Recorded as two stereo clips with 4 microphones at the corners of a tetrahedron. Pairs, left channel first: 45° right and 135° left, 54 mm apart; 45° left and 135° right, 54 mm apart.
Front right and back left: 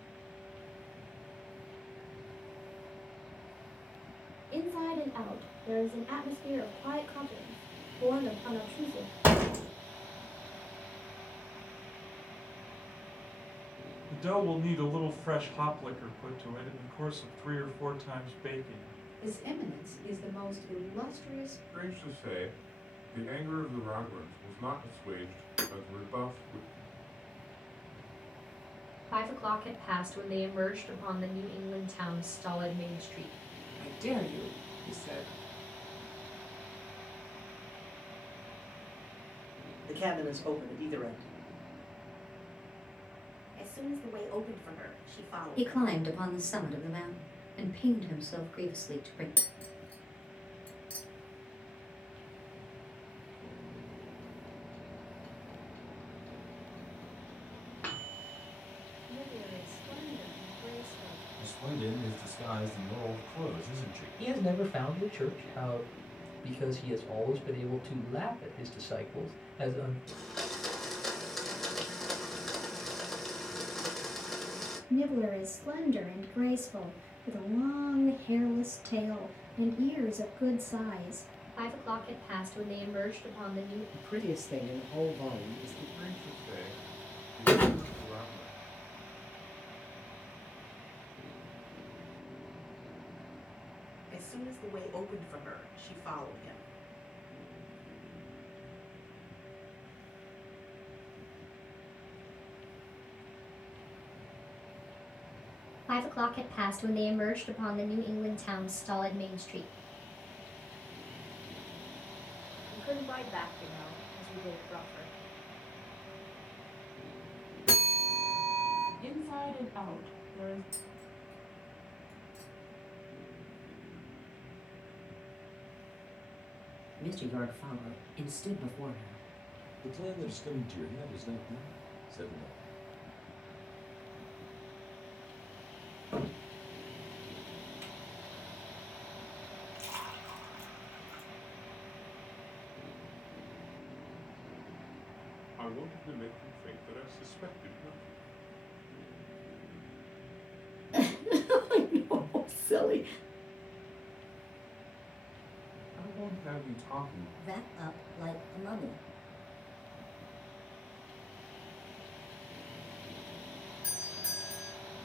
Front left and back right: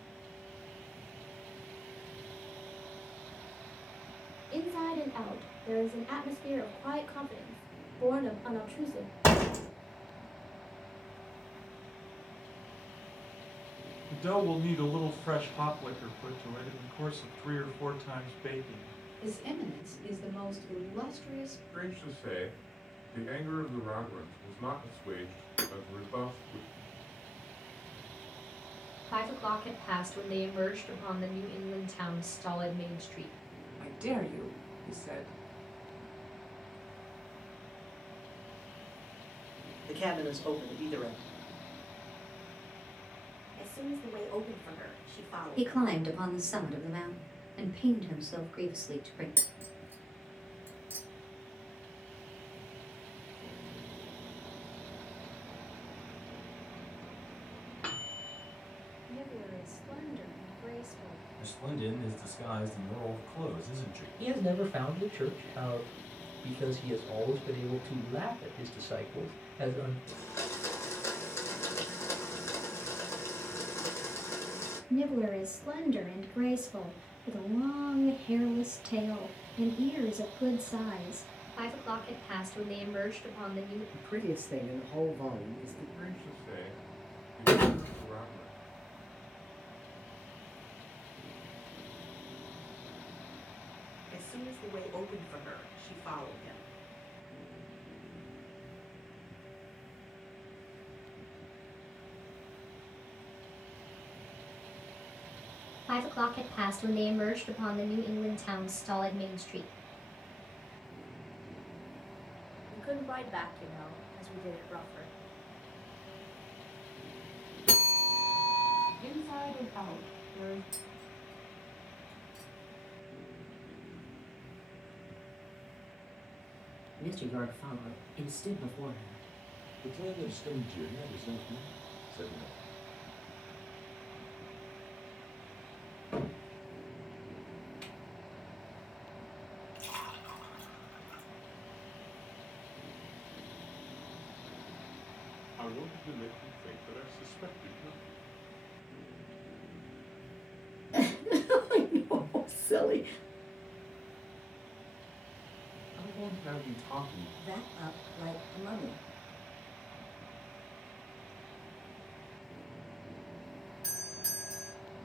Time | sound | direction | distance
4.5 | a woman speaking | 135° left | 1.1 m
9.2 | a door slam | 80° left | 1.7 m
14.1 | a man speaking | 70° left | 0.9 m
19.2 | a woman speaking | 135° left | 1.7 m
21.7 | a man speaking | 115° left | 1.6 m
25.6 | hammering | 70° left | 1.0 m
29.1 | a woman speaking | 105° left | 1.0 m
33.8 | a woman speaking | 155° right | 1.3 m
39.9 | a man speaking | 135° left | 1.2 m
43.6 | a woman speaking | 85° left | 1.6 m
45.6 | a woman speaking | 80° right | 1.0 m
49.4 | tapping | 100° right | 0.6 m
53.4 | a microwave | 5° right | 0.8 m
59.1 | a woman speaking | 160° left | 1.0 m
61.4 | a man speaking | 75° left | 2 m
64.2 | a man speaking | 105° right | 1.1 m
70.1 | a blender | 35° left | 0.6 m
74.9 | a woman speaking | 155° left | 1.3 m
81.6 | a woman speaking | 130° left | 1.3 m
83.9 | a man speaking | 135° right | 1.1 m
86.0 | a man speaking | 95° left | 1.3 m
87.5 | a thud | 5° left | 1.1 m
94.1 | a woman speaking | straight ahead | 1.7 m
105.9 | a woman speaking | 30° right | 1.4 m
112.7 | a woman speaking | 35° right | 0.8 m
117.7 | a bell | 5° left | 0.8 m
119.0 | a woman speaking | 80° left | 1.4 m
120.7 | tapping | 145° left | 1.4 m
127.0 | a woman speaking | 50° left | 1.5 m
129.8 | a man speaking | 125° right | 0.8 m
136.1 | a cupboard door | 110° left | 0.8 m
139.8 | a splash | 100° left | 0.7 m
145.6 | a man speaking | 5° left | 0.9 m
150.9 | a giggle | 75° left | 0.9 m
155.9 | a man speaking | 135° left | 1.2 m
157.4 | a woman speaking | 140° right | 0.9 m
163.8 | a doorbell | 120° left | 1.3 m